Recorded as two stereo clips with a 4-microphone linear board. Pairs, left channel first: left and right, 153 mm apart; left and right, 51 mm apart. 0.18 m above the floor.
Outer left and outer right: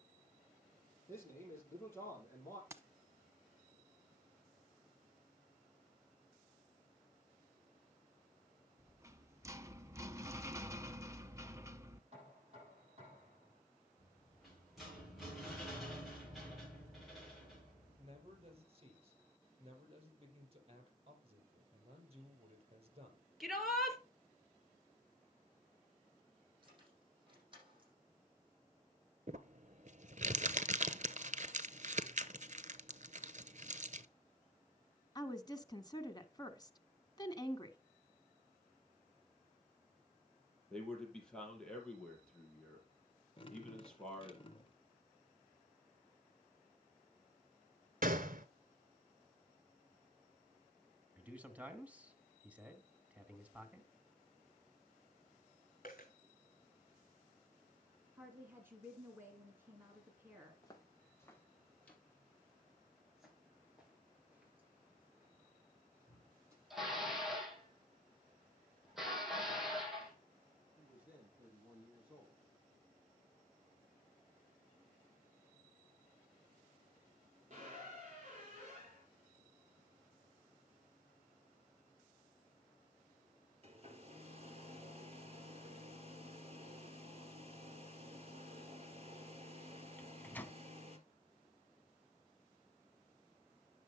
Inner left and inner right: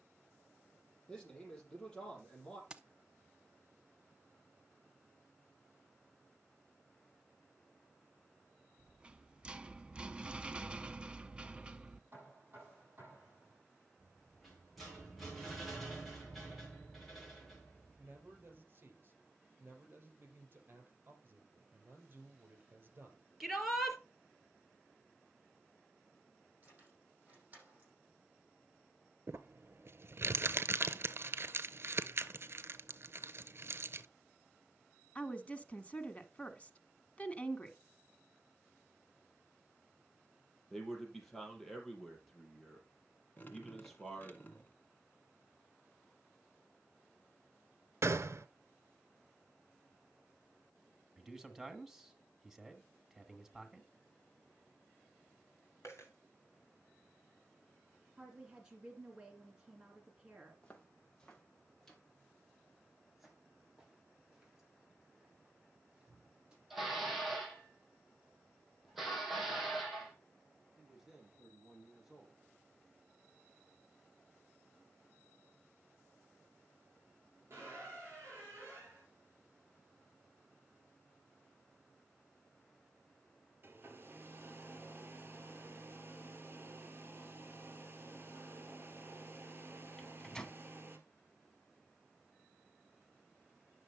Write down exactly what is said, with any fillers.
His name is Little John, and Mott. Never does it cease. Never does it begin to act oppositely and undo what it has done. Get off! I was disconcerted at first, then angry. They were to be found everywhere through Europe, even as far as... I do sometimes, he said, tapping his pocket. Hardly had you ridden away when he came out of the pear. He was then thirty-one years old.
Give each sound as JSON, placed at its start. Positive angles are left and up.
{"t": 1.1, "sound": "a man speaking", "side_deg": 15, "distance_m": 6.0}
{"t": 2.7, "sound": "keys jangling", "side_deg": -20, "distance_m": 0.8}
{"t": 8.8, "sound": "a rattle", "side_deg": -20, "distance_m": 0.6}
{"t": 12.1, "sound": "knocking", "side_deg": -45, "distance_m": 7.5}
{"t": 14.0, "sound": "a rattle", "side_deg": 0, "distance_m": 6.0}
{"t": 18.0, "sound": "a man speaking", "side_deg": -40, "distance_m": 3.5}
{"t": 23.4, "sound": "a shout", "side_deg": 0, "distance_m": 3.0}
{"t": 26.6, "sound": "keys jangling", "side_deg": -35, "distance_m": 6.0}
{"t": 29.3, "sound": "crumpling", "side_deg": -55, "distance_m": 0.8}
{"t": 35.1, "sound": "a woman speaking", "side_deg": 25, "distance_m": 1.2}
{"t": 40.7, "sound": "a man speaking", "side_deg": 5, "distance_m": 4.0}
{"t": 43.4, "sound": "dripping", "side_deg": 35, "distance_m": 1.8}
{"t": 48.0, "sound": "a gunshot", "side_deg": -65, "distance_m": 0.9}
{"t": 51.2, "sound": "a man speaking", "side_deg": -10, "distance_m": 1.5}
{"t": 55.8, "sound": "a dropped coin", "side_deg": 65, "distance_m": 2.5}
{"t": 58.2, "sound": "a woman speaking", "side_deg": -15, "distance_m": 2.5}
{"t": 60.6, "sound": "footsteps", "side_deg": 25, "distance_m": 3.0}
{"t": 66.7, "sound": "dishes clattering", "side_deg": -5, "distance_m": 4.0}
{"t": 70.8, "sound": "a man speaking", "side_deg": -10, "distance_m": 6.5}
{"t": 77.5, "sound": "a squeak", "side_deg": -50, "distance_m": 6.0}
{"t": 83.6, "sound": "a hair dryer", "side_deg": -45, "distance_m": 2.0}
{"t": 90.0, "sound": "a microwave", "side_deg": 10, "distance_m": 0.8}